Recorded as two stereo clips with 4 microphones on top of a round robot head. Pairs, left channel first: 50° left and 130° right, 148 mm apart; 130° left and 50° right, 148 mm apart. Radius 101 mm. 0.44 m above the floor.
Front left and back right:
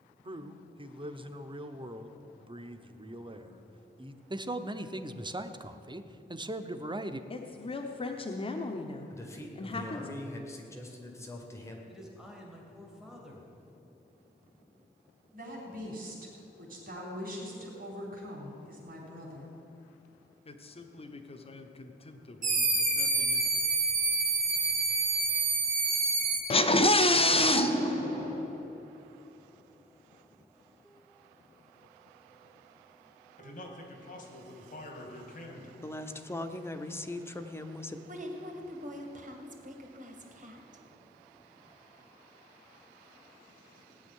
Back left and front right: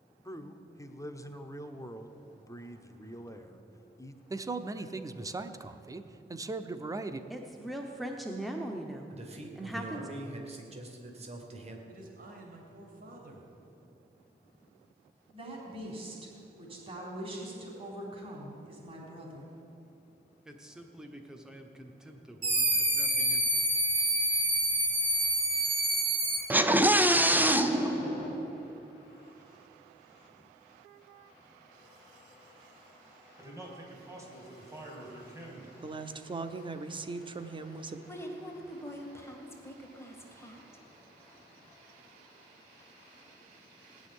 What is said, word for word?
True, he lives in a real world, breathes real air. Eats... They sold many things besides coffee and served a variety. It's real French enamel, you know. The defeat and of the army had suggested itself to him. It is I, my poor father. That beast which thou wishest to overcome is my brother. It's simply because I am contemptible and have nothing in... I did not think it possible for the fire of your cannon. The last flogging I received from him was a... Would anyone with the royal palace break a glass cat?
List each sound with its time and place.
0.2 s a man speaking: 170° right, 1.1 m
4.3 s a man speaking: 100° right, 0.8 m
7.3 s a woman speaking: 40° left, 1.0 m
9.1 s a man speaking: 15° right, 2.5 m
11.9 s a man speaking: 40° right, 2.5 m
15.3 s a woman speaking: 105° right, 4 m
20.4 s a man speaking: 30° left, 1.2 m
22.4 s a scream: 105° right, 4.5 m
26.5 s a scream: 20° left, 1.0 m
33.4 s a man speaking: 20° left, 3 m
35.8 s a woman speaking: 15° right, 0.9 m
38.1 s a woman speaking: 160° right, 2 m